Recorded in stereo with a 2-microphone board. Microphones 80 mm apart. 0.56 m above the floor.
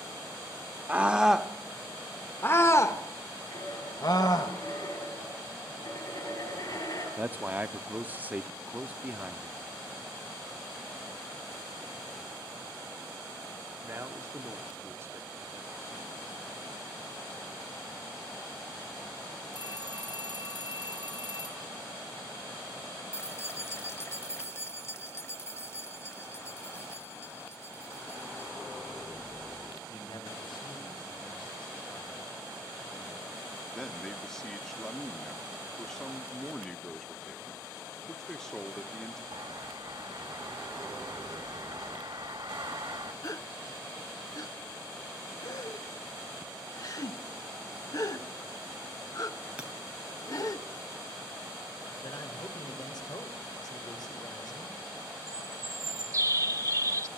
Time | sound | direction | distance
0.9 | a scream | 20° right (ahead or behind) | 1.1 m
3.5 | a dropped coin | 55° left (ahead or behind) | 6 m
7.2 | a man speaking | 20° right (ahead or behind) | 0.6 m
13.8 | a man speaking | 30° right (ahead or behind) | 1.1 m
19.5 | a phone ringing | 65° left (ahead or behind) | 1.9 m
23.1 | keys jangling | 35° left (ahead or behind) | 0.6 m
29.9 | a man speaking | 75° left (ahead or behind) | 4 m
33.7 | a man speaking | 5° left (ahead or behind) | 1.0 m
39.3 | a bird | 65° right (ahead or behind) | 1.3 m
43.2 | a gasp | 50° left (ahead or behind) | 0.7 m
49.6 | breaking glass | 15° right (ahead or behind) | 2.5 m
52.0 | a man speaking | 60° left (ahead or behind) | 3 m
55.3 | a bird | 40° right (ahead or behind) | 1.0 m